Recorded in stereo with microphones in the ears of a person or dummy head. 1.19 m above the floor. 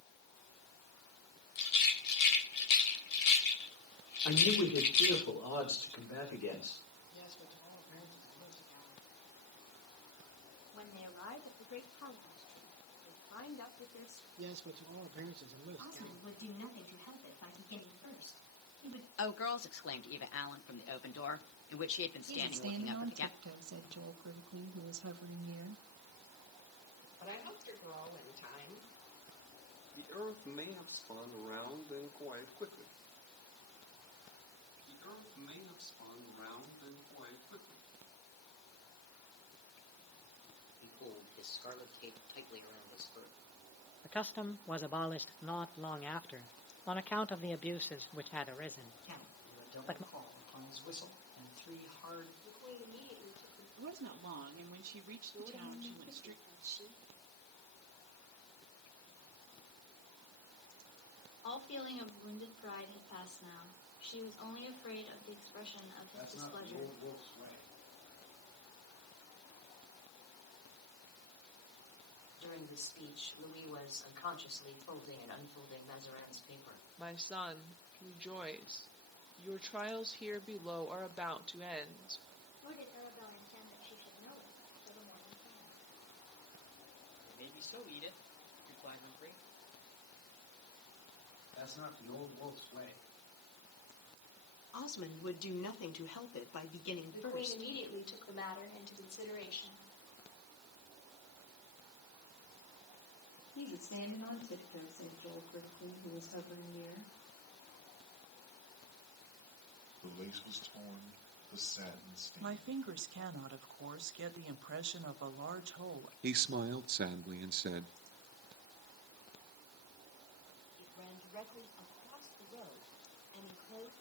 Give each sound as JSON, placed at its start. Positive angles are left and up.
{"t": 1.6, "sound": "a rattle", "side_deg": 55, "distance_m": 3.0}
{"t": 4.2, "sound": "a man speaking", "side_deg": 85, "distance_m": 4.0}
{"t": 7.1, "sound": "a man speaking", "side_deg": 65, "distance_m": 6.0}
{"t": 10.7, "sound": "a woman speaking", "side_deg": 75, "distance_m": 2.0}
{"t": 14.4, "sound": "a man speaking", "side_deg": -55, "distance_m": 1.0}
{"t": 15.8, "sound": "a woman speaking", "side_deg": 80, "distance_m": 8.0}
{"t": 19.2, "sound": "a woman speaking", "side_deg": 65, "distance_m": 1.2}
{"t": 22.3, "sound": "a woman speaking", "side_deg": -75, "distance_m": 1.4}
{"t": 27.2, "sound": "a woman speaking", "side_deg": 45, "distance_m": 5.5}
{"t": 29.9, "sound": "a man speaking", "side_deg": 10, "distance_m": 3.0}
{"t": 34.8, "sound": "a man speaking", "side_deg": 65, "distance_m": 8.5}
{"t": 40.8, "sound": "a man speaking", "side_deg": 45, "distance_m": 3.0}
{"t": 44.0, "sound": "a man speaking", "side_deg": 5, "distance_m": 0.7}
{"t": 49.0, "sound": "a man speaking", "side_deg": 75, "distance_m": 5.5}
{"t": 52.4, "sound": "a woman speaking", "side_deg": 75, "distance_m": 8.0}
{"t": 53.8, "sound": "a woman speaking", "side_deg": -65, "distance_m": 0.9}
{"t": 55.3, "sound": "a woman speaking", "side_deg": -20, "distance_m": 2.0}
{"t": 61.4, "sound": "a woman speaking", "side_deg": 70, "distance_m": 5.0}
{"t": 66.1, "sound": "a man speaking", "side_deg": 75, "distance_m": 6.0}
{"t": 72.4, "sound": "a woman speaking", "side_deg": 70, "distance_m": 4.5}
{"t": 77.0, "sound": "a woman speaking", "side_deg": -5, "distance_m": 1.0}
{"t": 82.6, "sound": "a woman speaking", "side_deg": 50, "distance_m": 2.5}
{"t": 87.2, "sound": "a man speaking", "side_deg": 40, "distance_m": 2.5}
{"t": 91.5, "sound": "a man speaking", "side_deg": 80, "distance_m": 7.5}
{"t": 94.7, "sound": "a woman speaking", "side_deg": 75, "distance_m": 2.5}
{"t": 97.1, "sound": "a woman speaking", "side_deg": 55, "distance_m": 6.0}
{"t": 103.5, "sound": "a woman speaking", "side_deg": 75, "distance_m": 3.5}
{"t": 110.0, "sound": "a man speaking", "side_deg": 40, "distance_m": 5.0}
{"t": 112.4, "sound": "a woman speaking", "side_deg": -60, "distance_m": 1.1}
{"t": 116.2, "sound": "a man speaking", "side_deg": -40, "distance_m": 0.6}
{"t": 120.8, "sound": "a woman speaking", "side_deg": 40, "distance_m": 4.5}